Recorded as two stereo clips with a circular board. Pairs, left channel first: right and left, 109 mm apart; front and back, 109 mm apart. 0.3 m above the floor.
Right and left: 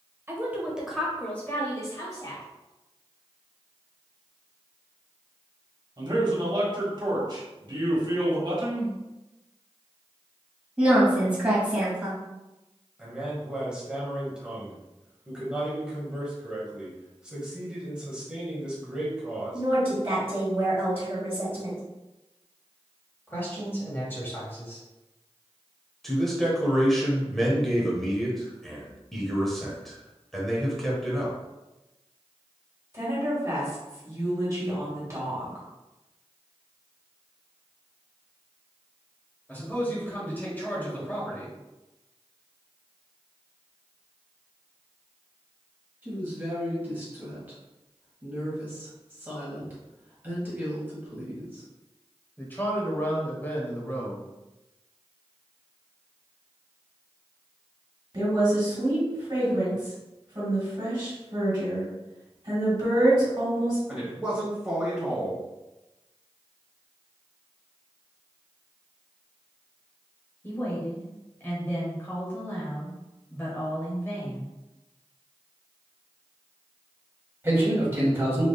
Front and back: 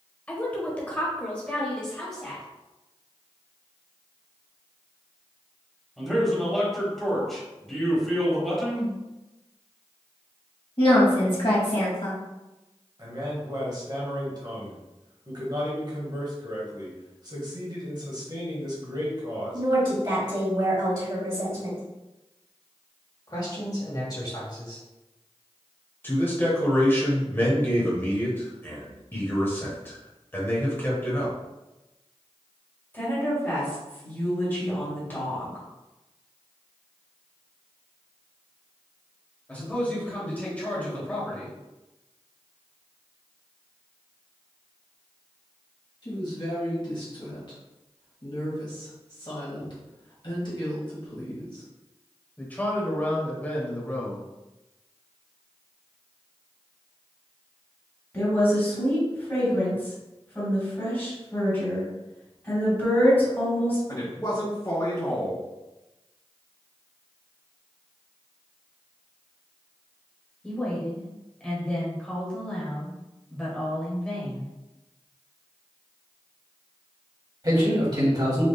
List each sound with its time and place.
0.3 s a woman speaking: 60° left, 0.9 m; by 2.4 s 80° right, 1.1 m
6.0 s a man speaking: 85° left, 1.4 m
10.8 s a woman speaking: 15° left, 1.5 m
13.0 s a man speaking: 170° left, 1.3 m
19.5 s a woman speaking: 150° left, 1.9 m
23.3 s a man speaking: 30° right, 1.8 m
26.0 s a man speaking: 5° right, 0.9 m
32.9 s a woman speaking: 55° left, 1.7 m
39.5 s a man speaking: 50° right, 1.5 m
46.0 s a woman speaking: 25° left, 1.5 m
52.4 s a man speaking: 50° right, 0.9 m
58.1 s a woman speaking: 60° left, 2.0 m
63.9 s a man speaking: 15° left, 1.4 m
70.4 s a woman speaking: 65° right, 1.0 m
77.4 s a man speaking: 150° left, 1.7 m